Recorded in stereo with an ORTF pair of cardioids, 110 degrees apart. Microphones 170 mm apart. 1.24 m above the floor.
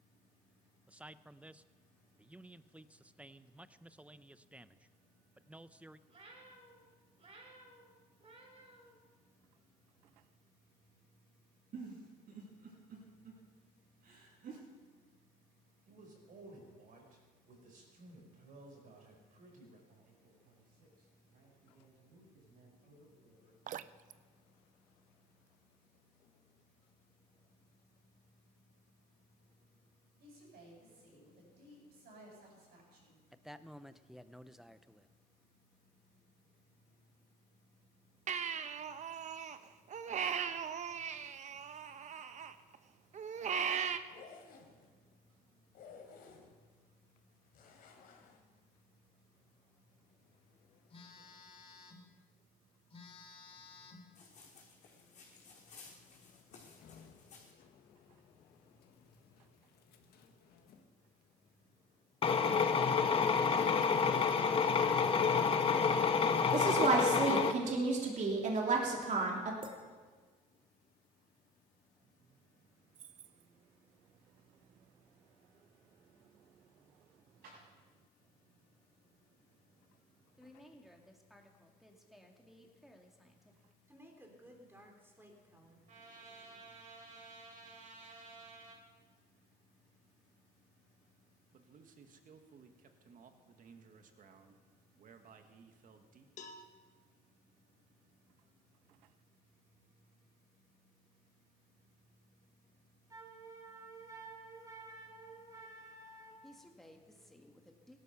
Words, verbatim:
Aside from this, the Union fleet sustained much miscellaneous damage, but no serious... He was all in white, with a string of pearls about her pretty red. He surveyed the sea with a deep sigh of satisfaction. At that moment, he had no desire to live. In the lexicon of the remainder of this article bids fair to be fairly scientific. To make a good dark slate color. But Lucy skillfully kept him off the dangerous ground, whereby he fell deep. He surveyed the sea with a deep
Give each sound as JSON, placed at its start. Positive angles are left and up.
{"t": 0.9, "sound": "a man speaking", "azimuth_deg": -5, "distance_m": 0.6}
{"t": 6.1, "sound": "a cat meowing", "azimuth_deg": -35, "distance_m": 3.0}
{"t": 11.7, "sound": "a giggle", "azimuth_deg": -60, "distance_m": 7.0}
{"t": 15.9, "sound": "a man speaking", "azimuth_deg": -50, "distance_m": 5.0}
{"t": 19.9, "sound": "a man speaking", "azimuth_deg": -60, "distance_m": 8.0}
{"t": 23.7, "sound": "dripping", "azimuth_deg": -50, "distance_m": 0.5}
{"t": 30.2, "sound": "a woman speaking", "azimuth_deg": -70, "distance_m": 9.0}
{"t": 33.3, "sound": "a man speaking", "azimuth_deg": 0, "distance_m": 0.8}
{"t": 38.3, "sound": "a baby crying", "azimuth_deg": -45, "distance_m": 0.8}
{"t": 44.1, "sound": "a zipper", "azimuth_deg": 60, "distance_m": 2.5}
{"t": 50.9, "sound": "a phone buzzing", "azimuth_deg": 35, "distance_m": 3.5}
{"t": 54.1, "sound": "running footsteps", "azimuth_deg": 45, "distance_m": 5.0}
{"t": 56.5, "sound": "a cupboard door", "azimuth_deg": 70, "distance_m": 1.5}
{"t": 62.2, "sound": "a drill", "azimuth_deg": 35, "distance_m": 1.0}
{"t": 66.5, "sound": "a woman speaking", "azimuth_deg": -45, "distance_m": 3.0}
{"t": 69.6, "sound": "a clink", "azimuth_deg": -30, "distance_m": 2.0}
{"t": 73.0, "sound": "keys jangling", "azimuth_deg": -45, "distance_m": 0.8}
{"t": 77.4, "sound": "a clap", "azimuth_deg": -65, "distance_m": 8.0}
{"t": 80.4, "sound": "a woman speaking", "azimuth_deg": 0, "distance_m": 2.5}
{"t": 83.9, "sound": "a woman speaking", "azimuth_deg": -15, "distance_m": 3.5}
{"t": 85.9, "sound": "a trumpet", "azimuth_deg": -50, "distance_m": 4.0}
{"t": 91.5, "sound": "a man speaking", "azimuth_deg": -55, "distance_m": 1.8}
{"t": 96.4, "sound": "a cowbell", "azimuth_deg": 45, "distance_m": 1.9}
{"t": 103.1, "sound": "a flute", "azimuth_deg": -20, "distance_m": 3.0}
{"t": 106.4, "sound": "a woman speaking", "azimuth_deg": 0, "distance_m": 2.0}